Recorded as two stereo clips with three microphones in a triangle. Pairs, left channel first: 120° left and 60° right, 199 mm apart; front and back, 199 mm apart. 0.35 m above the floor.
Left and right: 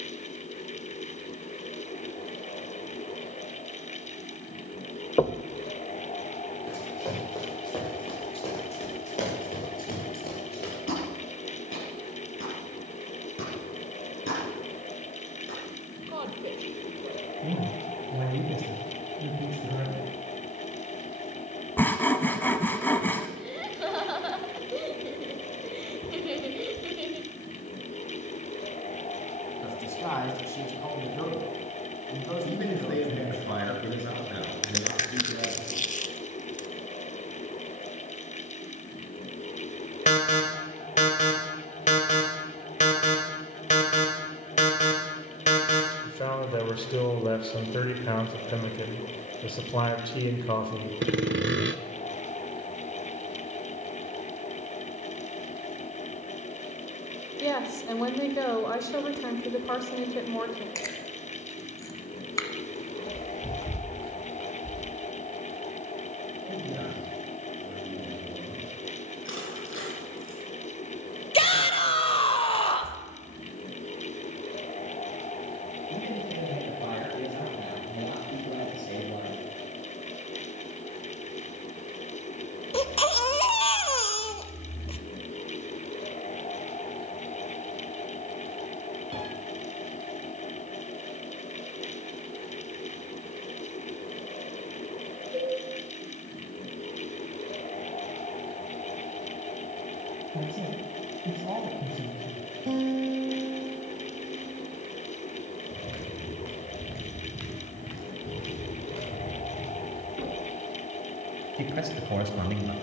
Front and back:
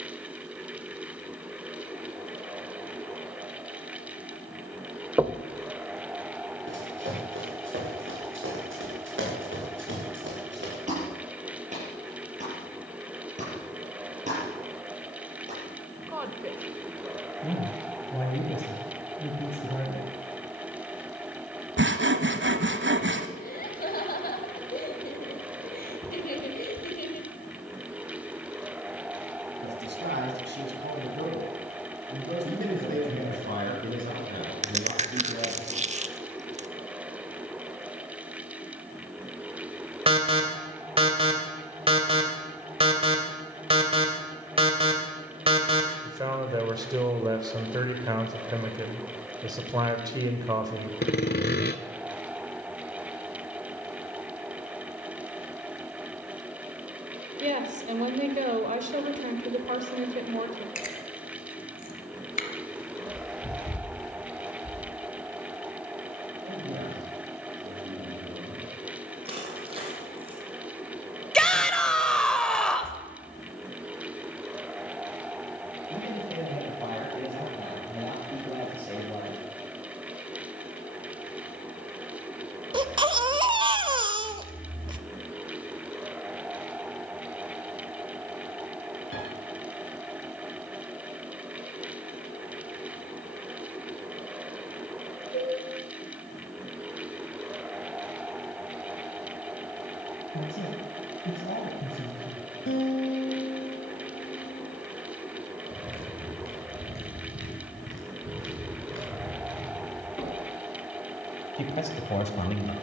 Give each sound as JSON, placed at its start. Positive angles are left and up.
{"t": 5.2, "sound": "knocking", "azimuth_deg": 130, "distance_m": 0.8}
{"t": 6.7, "sound": "running footsteps", "azimuth_deg": -160, "distance_m": 6.0}
{"t": 10.9, "sound": "a clap", "azimuth_deg": 130, "distance_m": 6.5}
{"t": 16.1, "sound": "a woman speaking", "azimuth_deg": -105, "distance_m": 1.2}
{"t": 17.4, "sound": "a man speaking", "azimuth_deg": -75, "distance_m": 1.9}
{"t": 21.8, "sound": "sawing", "azimuth_deg": -160, "distance_m": 0.9}
{"t": 23.4, "sound": "laughter", "azimuth_deg": 25, "distance_m": 1.7}
{"t": 29.6, "sound": "a man speaking", "azimuth_deg": -165, "distance_m": 2.5}
{"t": 32.4, "sound": "a man speaking", "azimuth_deg": 140, "distance_m": 4.5}
{"t": 34.6, "sound": "a crack", "azimuth_deg": 145, "distance_m": 0.6}
{"t": 40.1, "sound": "an alarm", "azimuth_deg": 140, "distance_m": 2.5}
{"t": 46.0, "sound": "a man speaking", "azimuth_deg": 140, "distance_m": 1.6}
{"t": 51.0, "sound": "sawing", "azimuth_deg": -35, "distance_m": 0.7}
{"t": 57.4, "sound": "a woman speaking", "azimuth_deg": -175, "distance_m": 1.3}
{"t": 60.8, "sound": "chewing", "azimuth_deg": 45, "distance_m": 1.3}
{"t": 66.4, "sound": "a man speaking", "azimuth_deg": -130, "distance_m": 8.5}
{"t": 69.2, "sound": "crushing", "azimuth_deg": 120, "distance_m": 3.5}
{"t": 71.3, "sound": "a shout", "azimuth_deg": 85, "distance_m": 1.3}
{"t": 75.9, "sound": "a man speaking", "azimuth_deg": 100, "distance_m": 8.0}
{"t": 82.7, "sound": "a baby crying", "azimuth_deg": 140, "distance_m": 0.6}
{"t": 89.1, "sound": "a piano", "azimuth_deg": 5, "distance_m": 2.5}
{"t": 95.3, "sound": "a cowbell", "azimuth_deg": 35, "distance_m": 4.5}
{"t": 100.3, "sound": "a man speaking", "azimuth_deg": 5, "distance_m": 2.0}
{"t": 102.7, "sound": "a guitar", "azimuth_deg": -10, "distance_m": 2.5}
{"t": 105.7, "sound": "footsteps", "azimuth_deg": -125, "distance_m": 3.0}
{"t": 110.2, "sound": "knocking", "azimuth_deg": -70, "distance_m": 3.0}
{"t": 111.6, "sound": "a man speaking", "azimuth_deg": -50, "distance_m": 1.8}